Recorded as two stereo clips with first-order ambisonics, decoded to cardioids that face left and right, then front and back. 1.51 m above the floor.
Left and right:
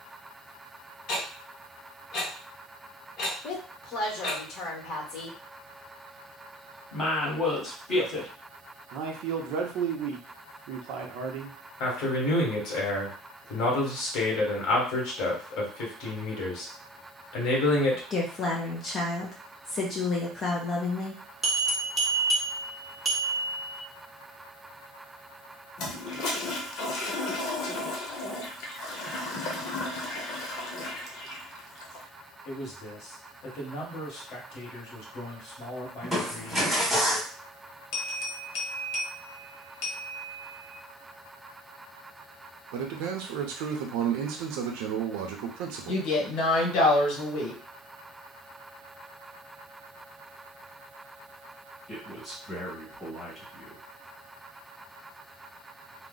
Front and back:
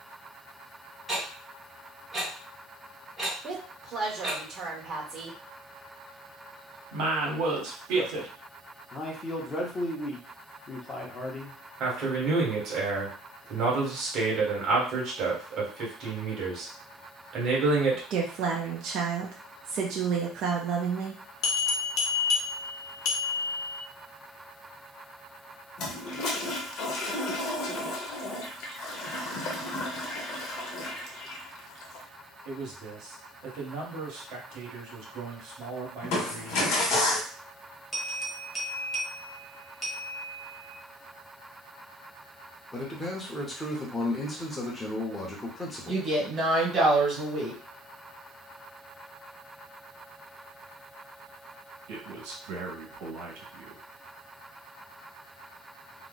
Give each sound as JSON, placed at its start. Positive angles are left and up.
{"t": 1.1, "sound": "ticking", "azimuth_deg": 95, "distance_m": 1.6}
{"t": 3.4, "sound": "a woman speaking", "azimuth_deg": 125, "distance_m": 1.3}
{"t": 6.9, "sound": "a woman speaking", "azimuth_deg": 155, "distance_m": 1.4}
{"t": 8.9, "sound": "a man speaking", "azimuth_deg": -65, "distance_m": 0.8}
{"t": 11.8, "sound": "a man speaking", "azimuth_deg": 130, "distance_m": 1.4}
{"t": 18.1, "sound": "a woman speaking", "azimuth_deg": 150, "distance_m": 0.6}
{"t": 21.4, "sound": "a bell", "azimuth_deg": -20, "distance_m": 1.0}
{"t": 25.8, "sound": "a toilet flushing", "azimuth_deg": 45, "distance_m": 0.8}
{"t": 32.5, "sound": "a man speaking", "azimuth_deg": 135, "distance_m": 1.4}
{"t": 36.0, "sound": "crushing", "azimuth_deg": 5, "distance_m": 1.3}
{"t": 37.9, "sound": "a bell", "azimuth_deg": 85, "distance_m": 1.0}
{"t": 42.7, "sound": "a man speaking", "azimuth_deg": -80, "distance_m": 0.8}
{"t": 45.9, "sound": "a woman speaking", "azimuth_deg": 115, "distance_m": 1.5}
{"t": 51.9, "sound": "a man speaking", "azimuth_deg": 170, "distance_m": 1.5}